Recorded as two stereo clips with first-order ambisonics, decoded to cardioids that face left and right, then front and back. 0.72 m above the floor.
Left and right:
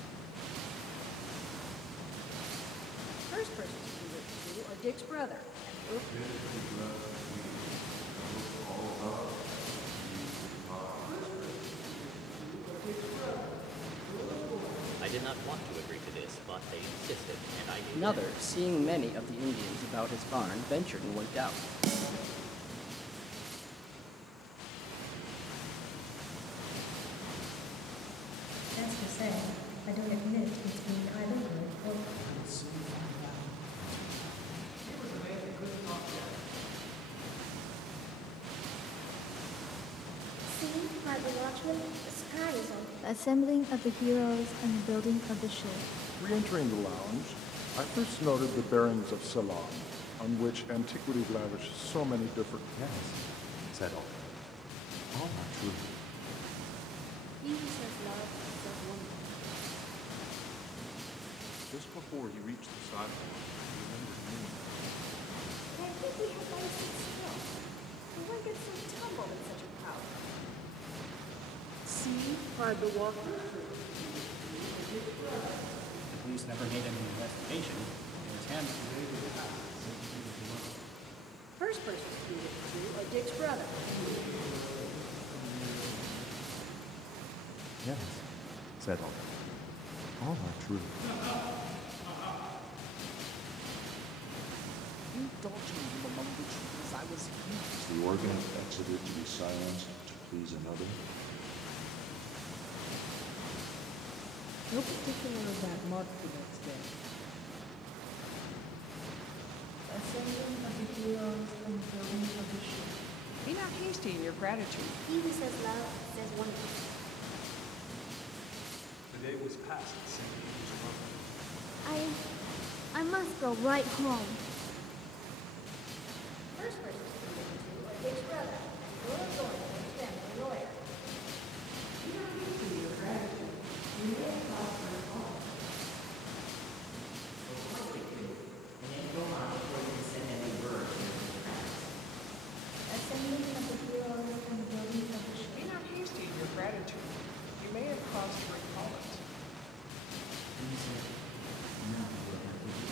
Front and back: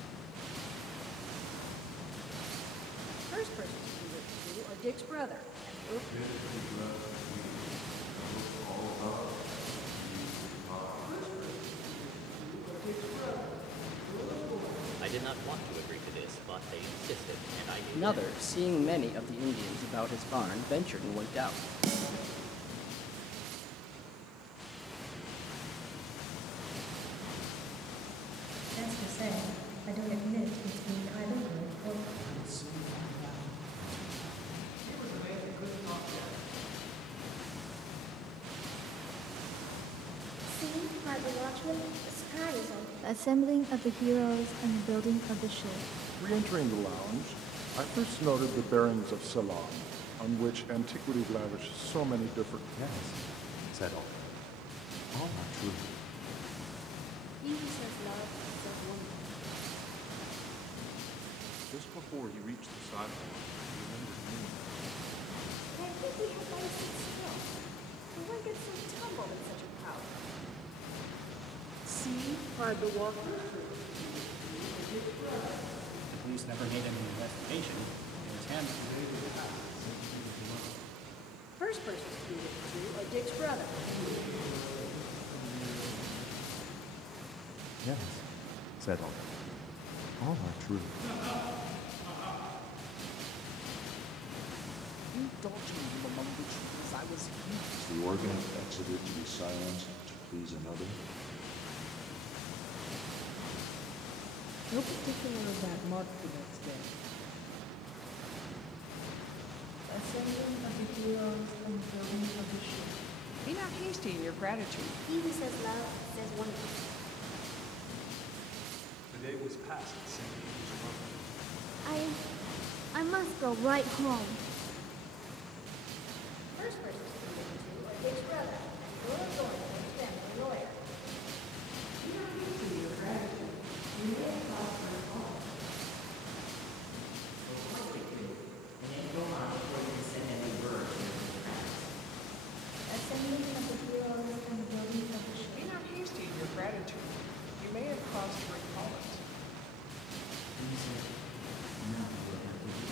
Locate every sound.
3.3 s a woman speaking: 115° left, 1.0 m
6.1 s a man speaking: 5° right, 6 m
11.1 s a woman speaking: straight ahead, 6.5 m
15.0 s a man speaking: 145° right, 1.7 m
17.9 s a man speaking: 15° left, 0.6 m
21.8 s a snare drum: 150° right, 1.9 m
28.8 s a woman speaking: 110° left, 4.5 m
32.1 s a man speaking: 95° left, 4.5 m
34.9 s a man speaking: 20° left, 8 m
40.5 s a woman speaking: 110° right, 1.9 m
43.0 s a woman speaking: 145° left, 0.6 m
46.2 s a man speaking: 145° left, 0.8 m
52.8 s a man speaking: 50° left, 1.4 m
57.4 s a woman speaking: 40° right, 1.5 m
61.7 s a man speaking: 115° left, 1.1 m
65.7 s a woman speaking: 50° left, 2.5 m
71.9 s a woman speaking: 120° right, 1.3 m
73.2 s a woman speaking: 25° right, 5 m
76.1 s a man speaking: 170° right, 1.8 m
78.8 s a man speaking: 20° right, 3.5 m
81.6 s a woman speaking: 60° right, 1.8 m
83.8 s a man speaking: 40° left, 7.5 m
87.8 s a man speaking: 20° left, 0.7 m
91.0 s laughter: 75° left, 9 m
95.1 s a man speaking: 20° right, 0.6 m
97.7 s a man speaking: 85° right, 1.1 m
104.7 s a woman speaking: 40° left, 1.0 m
109.9 s a woman speaking: 10° right, 3 m
113.5 s a woman speaking: 65° left, 0.8 m
115.1 s a woman speaking: 60° right, 2.0 m
119.1 s a man speaking: 105° left, 3 m
121.8 s a woman speaking: 165° left, 0.6 m
126.6 s a woman speaking: 5° right, 4.5 m
132.0 s a woman speaking: 30° left, 7.5 m
137.5 s a man speaking: 25° left, 9 m
142.9 s a woman speaking: 30° left, 4 m
145.6 s a woman speaking: 60° left, 3 m
150.6 s a man speaking: 35° left, 6 m